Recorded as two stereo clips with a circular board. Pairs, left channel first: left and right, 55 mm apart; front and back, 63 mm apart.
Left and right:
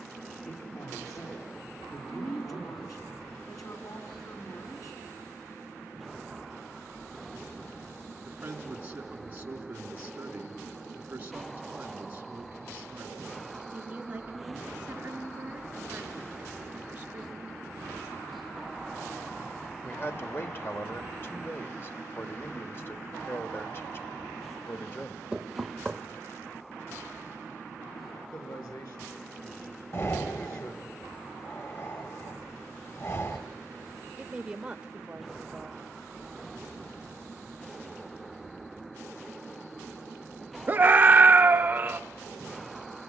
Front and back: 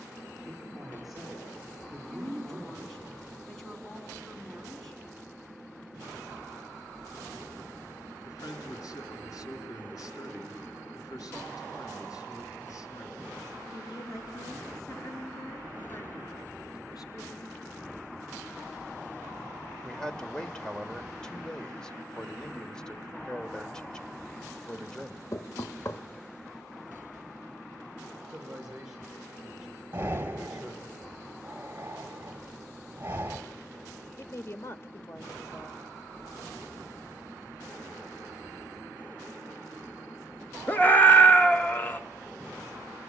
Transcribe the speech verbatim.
If it might say, could you arrange that your long-term marriage? The friends would sit on the sofa in the study, and for some time would smoke and smoke. Would you like me to set another appointment for spring? We had to wait, however, two days for the Indians to prepare their teaching for the journey. Civilization It may be a month before I visit the, the island.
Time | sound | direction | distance
0.5 | a man speaking | 90° left | 8 m
2.1 | a woman speaking | 85° left | 4 m
8.2 | a man speaking | 25° right | 4.5 m
13.7 | a woman speaking | 25° right | 6 m
19.8 | a man speaking | 75° left | 1.6 m
25.3 | knocking | 10° right | 1.2 m
28.3 | a man speaking | 100° left | 6.5 m
29.9 | breathing | 120° left | 2 m
34.2 | a woman speaking | 20° right | 1.1 m
40.7 | a scream | 45° right | 0.9 m